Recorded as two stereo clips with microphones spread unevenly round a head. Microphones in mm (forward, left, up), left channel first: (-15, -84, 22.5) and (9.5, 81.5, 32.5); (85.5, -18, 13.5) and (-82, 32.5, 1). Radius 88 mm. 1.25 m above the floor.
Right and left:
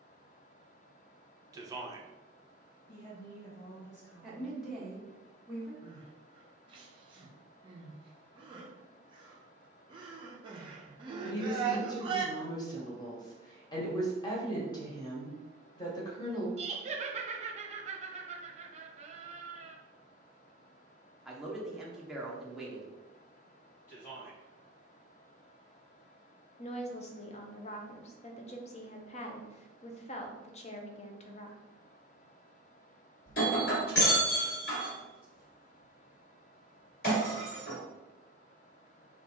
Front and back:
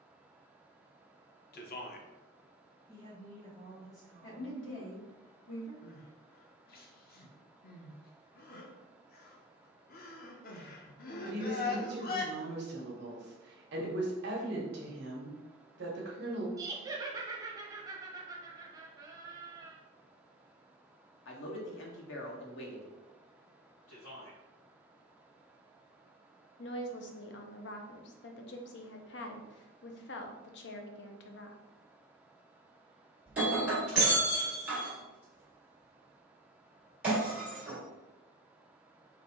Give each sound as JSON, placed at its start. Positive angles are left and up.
{"t": 1.5, "sound": "a man speaking", "azimuth_deg": 15, "distance_m": 0.7}
{"t": 2.9, "sound": "a woman speaking", "azimuth_deg": -90, "distance_m": 0.9}
{"t": 4.2, "sound": "a woman speaking", "azimuth_deg": -5, "distance_m": 1.1}
{"t": 5.8, "sound": "crying", "azimuth_deg": 20, "distance_m": 0.6}
{"t": 11.2, "sound": "a woman speaking", "azimuth_deg": -165, "distance_m": 1.0}
{"t": 16.6, "sound": "laughter", "azimuth_deg": 110, "distance_m": 0.7}
{"t": 21.2, "sound": "a man speaking", "azimuth_deg": -5, "distance_m": 0.8}
{"t": 23.9, "sound": "a man speaking", "azimuth_deg": -25, "distance_m": 1.2}
{"t": 26.6, "sound": "a woman speaking", "azimuth_deg": -45, "distance_m": 0.5}
{"t": 33.3, "sound": "breaking glass", "azimuth_deg": -110, "distance_m": 1.8}